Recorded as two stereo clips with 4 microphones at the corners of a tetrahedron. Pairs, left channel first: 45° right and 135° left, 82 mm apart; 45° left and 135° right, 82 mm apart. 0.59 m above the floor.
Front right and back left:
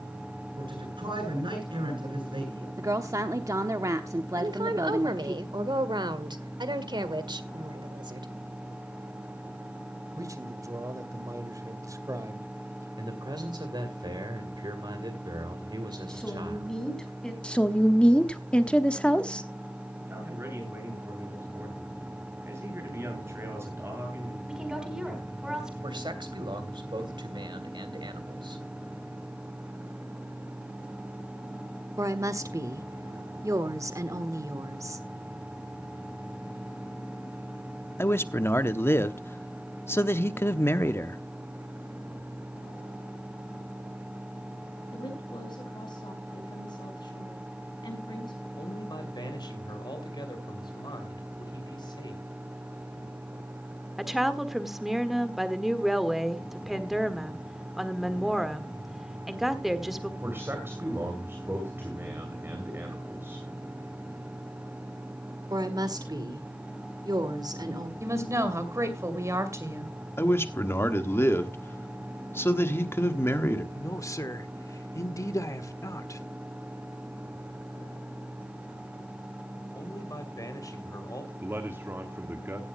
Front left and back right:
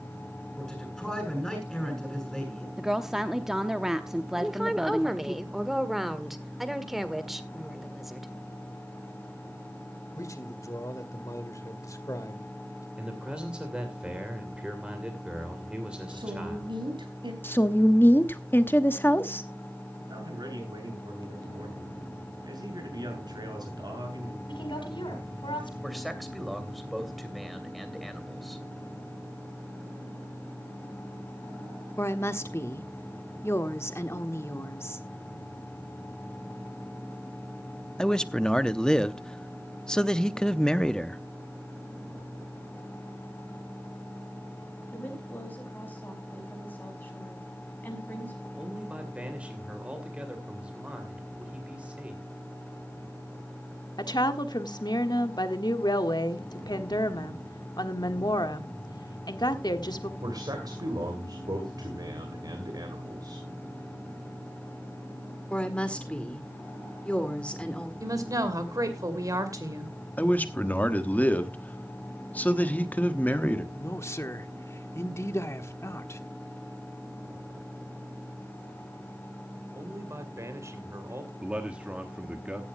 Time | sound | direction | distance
0.6 | a man speaking | 130° left | 8.5 m
2.8 | a woman speaking | 145° left | 0.8 m
4.3 | a woman speaking | 140° left | 1.5 m
10.1 | a man speaking | 90° left | 1.8 m
13.0 | a man speaking | 150° left | 2.5 m
16.1 | a woman speaking | 125° right | 4.5 m
17.4 | a woman speaking | 20° left | 1.0 m
20.0 | a man speaking | 165° right | 7.5 m
24.5 | a woman speaking | 50° left | 4 m
25.8 | a man speaking | 135° left | 2.5 m
32.0 | a woman speaking | 95° left | 1.3 m
38.0 | a man speaking | 30° right | 0.7 m
44.9 | a woman speaking | 20° right | 5 m
48.5 | a man speaking | 60° right | 2.5 m
54.0 | a woman speaking | 50° left | 1.4 m
60.2 | a man speaking | 165° right | 2.5 m
65.5 | a woman speaking | 120° left | 2 m
68.0 | a woman speaking | 175° right | 2.5 m
70.2 | a man speaking | 10° right | 1.3 m
73.7 | a man speaking | 5° right | 1.2 m
79.7 | a man speaking | 85° right | 2.5 m
81.4 | a man speaking | 160° left | 1.3 m